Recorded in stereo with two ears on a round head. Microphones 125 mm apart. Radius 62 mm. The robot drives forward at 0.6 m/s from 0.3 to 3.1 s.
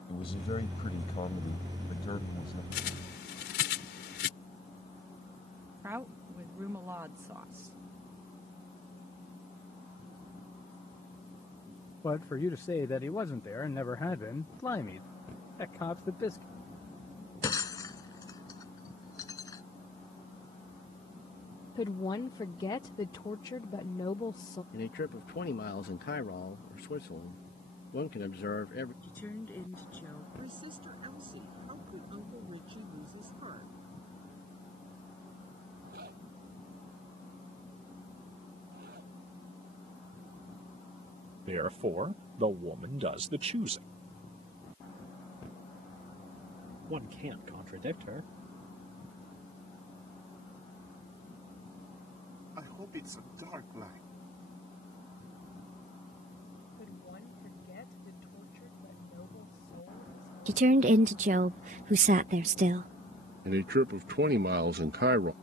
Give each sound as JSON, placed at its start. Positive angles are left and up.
{"t": 0.1, "sound": "a man speaking", "side_deg": 35}
{"t": 2.7, "sound": "a bird", "side_deg": 80}
{"t": 5.8, "sound": "a woman speaking", "side_deg": -15}
{"t": 12.0, "sound": "a man speaking", "side_deg": 20}
{"t": 17.4, "sound": "breaking glass", "side_deg": 25}
{"t": 21.8, "sound": "a woman speaking", "side_deg": 30}
{"t": 24.7, "sound": "a man speaking", "side_deg": 70}
{"t": 29.0, "sound": "a woman speaking", "side_deg": 15}
{"t": 30.3, "sound": "a woman speaking", "side_deg": -35}
{"t": 35.8, "sound": "a zipper", "side_deg": -70}
{"t": 41.5, "sound": "a man speaking", "side_deg": -40}
{"t": 46.9, "sound": "a man speaking", "side_deg": -55}
{"t": 52.6, "sound": "a man speaking", "side_deg": -20}
{"t": 56.8, "sound": "a woman speaking", "side_deg": 80}
{"t": 60.5, "sound": "a woman speaking", "side_deg": -50}
{"t": 63.5, "sound": "a man speaking", "side_deg": -75}